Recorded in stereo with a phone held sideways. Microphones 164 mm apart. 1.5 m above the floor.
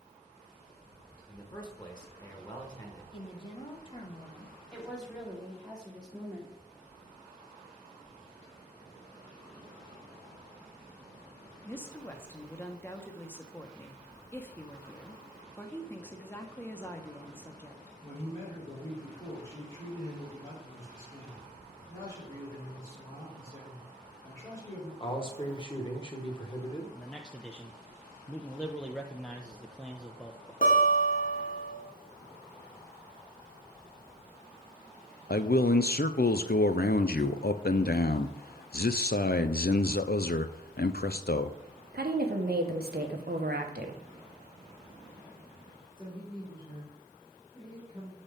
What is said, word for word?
In the first place, they are well attended. In the general turmoil, it was really a hazardous moment. Mister Weston would undoubtedly support me, if he were here, for he thinks exactly as I do on the subject. When he met her the week before, she treated him with the utmost esteem. Now she greeted him with a smile and said, I trust you. All spring shooting should be prohibited. In the next edition, Newton liberally recognizes the claims of both. I will in circles go around you, up and down, this side, then the other, and presto. Patty never made the mistake of overacting. So he needed her. He come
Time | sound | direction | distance
1.3 | a man speaking | 25° left (ahead or behind) | 1.4 m
3.1 | a woman speaking | 30° left (ahead or behind) | 1.3 m
4.7 | a woman speaking | 5° left (ahead or behind) | 3.5 m
11.7 | a woman speaking | 15° left (ahead or behind) | 0.9 m
18.0 | a man speaking | 20° left (ahead or behind) | 5 m
25.0 | a man speaking | 30° left (ahead or behind) | 1.4 m
26.9 | a man speaking | 5° left (ahead or behind) | 0.6 m
30.6 | a guitar | 60° left (ahead or behind) | 2.5 m
35.3 | a man speaking | 70° left (ahead or behind) | 0.5 m
41.9 | a woman speaking | 70° right (ahead or behind) | 1.1 m
46.0 | a woman speaking | 5° right (ahead or behind) | 3 m